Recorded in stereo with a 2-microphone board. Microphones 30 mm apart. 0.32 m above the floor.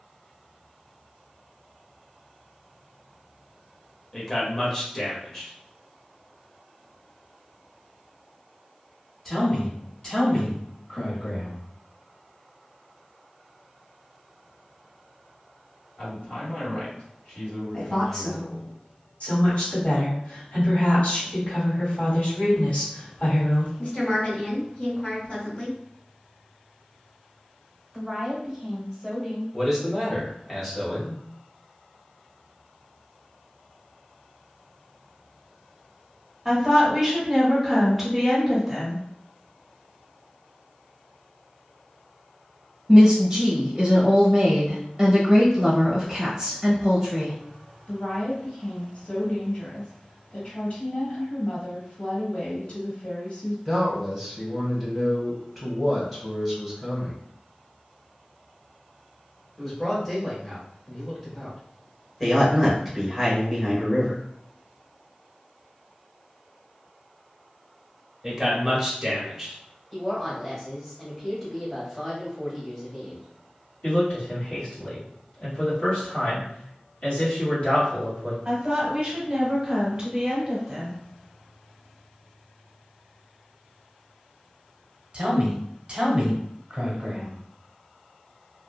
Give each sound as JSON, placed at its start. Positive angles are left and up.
{"t": 4.1, "sound": "a man speaking", "side_deg": 15, "distance_m": 0.9}
{"t": 9.2, "sound": "a man speaking", "side_deg": 25, "distance_m": 1.0}
{"t": 16.0, "sound": "a man speaking", "side_deg": 45, "distance_m": 2.0}
{"t": 17.7, "sound": "a woman speaking", "side_deg": 15, "distance_m": 1.3}
{"t": 19.2, "sound": "a woman speaking", "side_deg": 50, "distance_m": 1.9}
{"t": 23.8, "sound": "a woman speaking", "side_deg": 50, "distance_m": 1.6}
{"t": 27.9, "sound": "a woman speaking", "side_deg": 0, "distance_m": 1.1}
{"t": 29.5, "sound": "a man speaking", "side_deg": 5, "distance_m": 1.5}
{"t": 36.5, "sound": "a woman speaking", "side_deg": -5, "distance_m": 1.3}
{"t": 42.9, "sound": "a woman speaking", "side_deg": -15, "distance_m": 0.9}
{"t": 47.9, "sound": "a woman speaking", "side_deg": 50, "distance_m": 1.3}
{"t": 53.6, "sound": "a man speaking", "side_deg": 5, "distance_m": 1.5}
{"t": 59.6, "sound": "a man speaking", "side_deg": 10, "distance_m": 1.1}
{"t": 62.2, "sound": "a man speaking", "side_deg": 5, "distance_m": 0.9}
{"t": 68.2, "sound": "a man speaking", "side_deg": -10, "distance_m": 0.9}
{"t": 69.9, "sound": "a woman speaking", "side_deg": 10, "distance_m": 1.3}
{"t": 73.8, "sound": "a man speaking", "side_deg": 40, "distance_m": 1.8}
{"t": 78.5, "sound": "a woman speaking", "side_deg": -20, "distance_m": 1.1}
{"t": 85.1, "sound": "a man speaking", "side_deg": -35, "distance_m": 1.0}